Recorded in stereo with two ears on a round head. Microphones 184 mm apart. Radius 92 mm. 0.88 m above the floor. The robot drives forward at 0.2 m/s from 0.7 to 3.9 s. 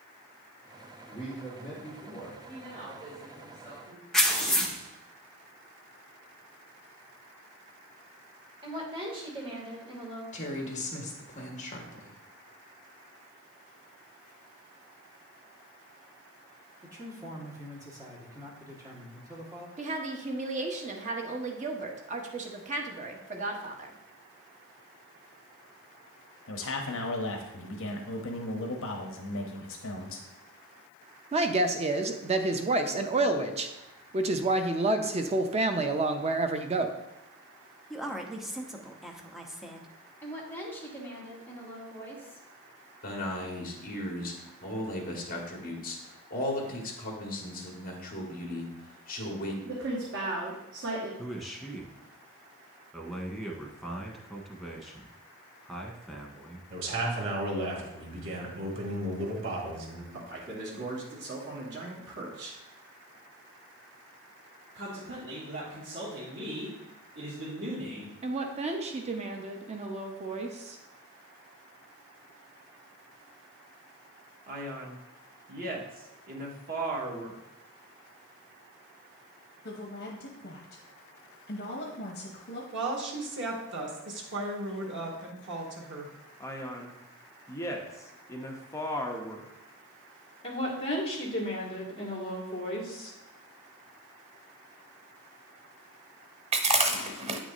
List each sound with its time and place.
1.1 s a man speaking: centre (ahead or behind), 3 m
2.5 s a woman speaking: 50° right (ahead or behind), 2.5 m; by 4.0 s 45° right (ahead or behind), 2.5 m
4.1 s tearing paper: 5° left (ahead or behind), 0.9 m
8.6 s a woman speaking: 25° right (ahead or behind), 2.5 m
10.3 s a woman speaking: 35° left (ahead or behind), 1.5 m
16.8 s a man speaking: 15° right (ahead or behind), 1.8 m
19.8 s a woman speaking: 35° right (ahead or behind), 1.1 m
26.5 s a man speaking: 65° left (ahead or behind), 0.9 m
31.3 s a woman speaking: 30° right (ahead or behind), 0.5 m
37.9 s a woman speaking: centre (ahead or behind), 0.9 m
40.2 s a woman speaking: 10° left (ahead or behind), 1.6 m
43.0 s a man speaking: 40° left (ahead or behind), 1.7 m
49.6 s a woman speaking: 60° right (ahead or behind), 1.5 m
51.2 s a man speaking: centre (ahead or behind), 0.9 m
56.7 s a man speaking: 65° right (ahead or behind), 2 m
60.1 s a man speaking: 50° right (ahead or behind), 2.5 m
64.8 s a man speaking: 50° right (ahead or behind), 2 m
68.2 s a woman speaking: 30° right (ahead or behind), 0.8 m
74.5 s a man speaking: 40° right (ahead or behind), 1.3 m
79.7 s a woman speaking: 45° left (ahead or behind), 1.0 m
82.7 s a woman speaking: 55° right (ahead or behind), 1.5 m
86.4 s a man speaking: 15° left (ahead or behind), 0.8 m
90.4 s a woman speaking: 30° left (ahead or behind), 2 m
96.5 s chewing: 30° right (ahead or behind), 0.8 m